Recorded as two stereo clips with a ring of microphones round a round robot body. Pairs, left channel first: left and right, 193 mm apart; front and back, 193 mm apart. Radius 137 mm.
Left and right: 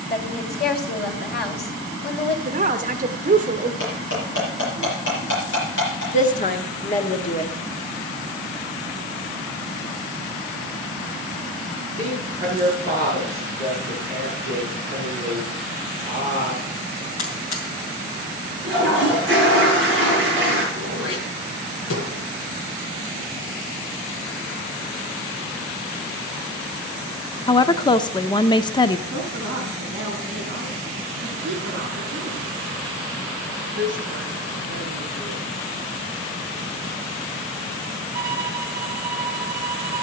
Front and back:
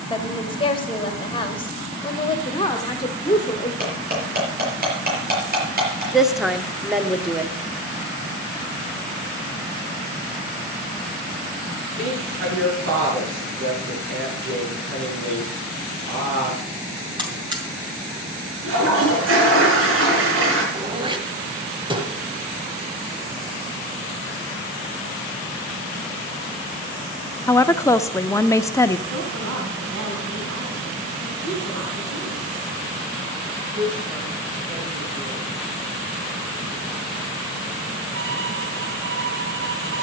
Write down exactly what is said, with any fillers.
but he had scarcely left the house when the wicked Earls acted brutally. This time, men would do it. Think of your fathers going to camp days coming late. Ah. However closely one may study.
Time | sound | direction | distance
0.1 | a woman speaking | 65° left | 3 m
2.5 | a woman speaking | 65° right | 1.1 m
3.8 | cutlery clinking | 140° left | 6.5 m
6.1 | a woman speaking | 95° left | 1.5 m
12.0 | a woman speaking | 160° left | 8.5 m
17.2 | a buzzer | 115° left | 5 m
18.6 | a toilet flushing | 175° left | 5 m
20.7 | throat clearing | 115° left | 2 m
27.5 | a woman speaking | 55° left | 0.7 m
29.1 | a woman speaking | 165° right | 4 m
33.7 | a woman speaking | 110° right | 2 m
38.1 | a violin | 170° right | 1.3 m